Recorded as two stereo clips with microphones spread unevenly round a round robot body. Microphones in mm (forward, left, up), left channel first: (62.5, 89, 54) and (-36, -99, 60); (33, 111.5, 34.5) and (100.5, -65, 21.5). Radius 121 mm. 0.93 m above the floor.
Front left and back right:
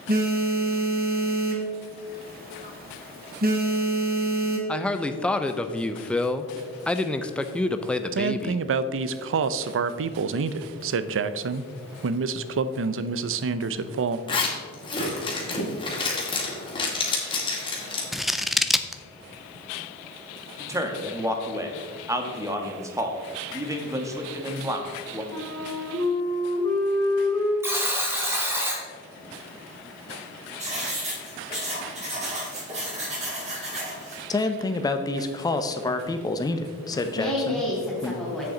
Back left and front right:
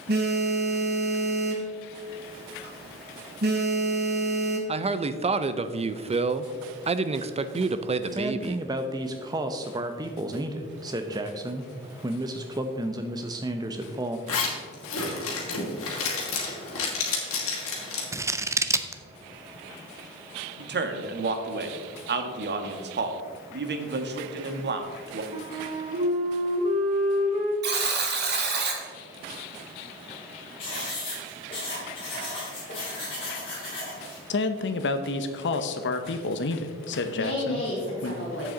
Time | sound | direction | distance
0.1 | a phone buzzing | 80° right | 1.6 m
4.7 | a man speaking | 20° right | 0.5 m
8.1 | a man speaking | 140° right | 0.5 m
14.3 | a zipper | 130° left | 2 m
18.1 | scissors | 25° right | 0.6 m
20.6 | a man speaking | 40° right | 1.3 m
25.3 | a flute | 10° right | 4 m
27.6 | a buzzer | 40° right | 1.8 m
30.6 | writing | straight behind | 2.5 m
34.3 | a man speaking | 135° left | 0.8 m
37.1 | a woman speaking | 150° left | 3 m